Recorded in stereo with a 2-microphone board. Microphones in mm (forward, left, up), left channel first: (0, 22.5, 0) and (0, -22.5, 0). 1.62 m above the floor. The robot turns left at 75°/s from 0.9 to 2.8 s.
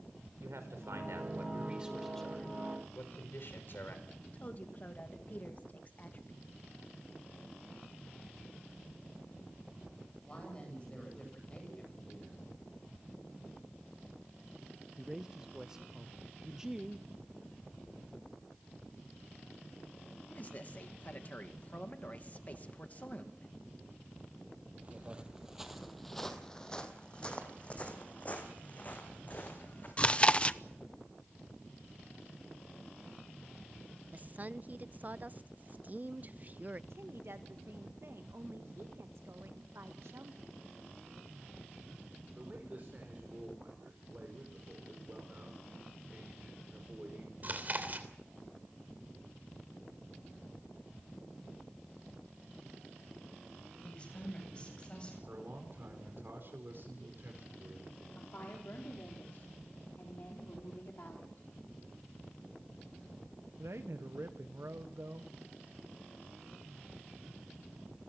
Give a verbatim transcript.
You have to find out what the resources are, what conditions are at. Told you, Clodagh, that Peters takes atropine. Why then is there a different name given Peter? He raised his voice and called, Eugene! What is this, a planetary parliament or a spaceport saloon? Get going. The sun-heated sawdust steamed furiously. Timmy does the same thing, only he gets going by jumping. The way the Spanish bull hunters play with the bull is well known. Ancient Napoleon. The experiment was successful. For a long time, Natasha listened attentively. A fire burned within it, and men were moving about it. But ain't it a ripping road, though?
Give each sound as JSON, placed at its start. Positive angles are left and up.
{"t": 0.4, "sound": "a man speaking", "azimuth_deg": -90, "distance_m": 5.0}
{"t": 4.2, "sound": "a woman speaking", "side_deg": 40, "distance_m": 2.5}
{"t": 10.3, "sound": "a woman speaking", "side_deg": 25, "distance_m": 10.0}
{"t": 15.0, "sound": "a man speaking", "side_deg": -15, "distance_m": 0.6}
{"t": 20.3, "sound": "a man speaking", "side_deg": 35, "distance_m": 2.5}
{"t": 24.8, "sound": "footsteps", "side_deg": -30, "distance_m": 2.0}
{"t": 30.0, "sound": "chewing", "side_deg": 25, "distance_m": 0.7}
{"t": 34.1, "sound": "a woman speaking", "side_deg": -40, "distance_m": 0.6}
{"t": 36.9, "sound": "a woman speaking", "side_deg": -70, "distance_m": 1.7}
{"t": 42.4, "sound": "a man speaking", "side_deg": -35, "distance_m": 4.5}
{"t": 47.4, "sound": "chewing", "side_deg": -40, "distance_m": 3.0}
{"t": 53.8, "sound": "a woman speaking", "side_deg": 25, "distance_m": 9.0}
{"t": 55.3, "sound": "a man speaking", "side_deg": -55, "distance_m": 4.5}
{"t": 58.2, "sound": "a woman speaking", "side_deg": 50, "distance_m": 3.5}
{"t": 63.6, "sound": "a man speaking", "side_deg": -85, "distance_m": 1.2}